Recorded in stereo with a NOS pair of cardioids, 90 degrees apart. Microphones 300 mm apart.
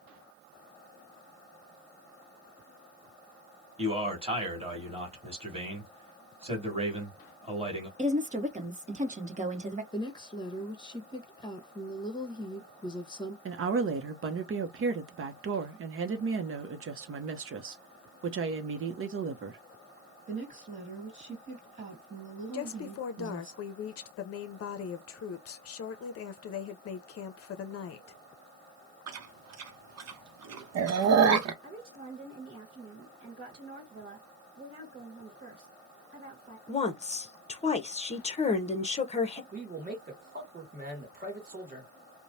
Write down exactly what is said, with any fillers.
"You are tired, are you not, Mister Vane?" said the raven, alighting. "It is Mister Wickham's intention to go into the..." The next letter which she picked out from the little heap was of some... An hour later, Bunderby appeared at the back door and handed me a note addressed to my mistress, which I immediately delivered. The next letter which she picked out from the little... Just before dark, we reached the main body of troops shortly after they had made camp for the night. I reached London in the afternoon and got to North Villa without going home first. About five... Once, twice, she turned and shook her head. "We will make the clockwork man the private soldier.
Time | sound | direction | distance
3.8 | a man speaking | 20° right | 1.9 m
8.0 | a woman speaking | 25° right | 1.1 m
9.9 | a woman speaking | 15° left | 1.2 m
13.4 | a woman speaking | 45° right | 0.7 m
20.3 | a woman speaking | 25° right | 1.9 m
22.5 | a woman speaking | 50° left | 0.7 m
29.1 | chewing | 60° right | 0.8 m
31.6 | a woman speaking | 30° right | 1.9 m
36.7 | a woman speaking | 20° left | 0.9 m
39.5 | a man speaking | 30° right | 1.9 m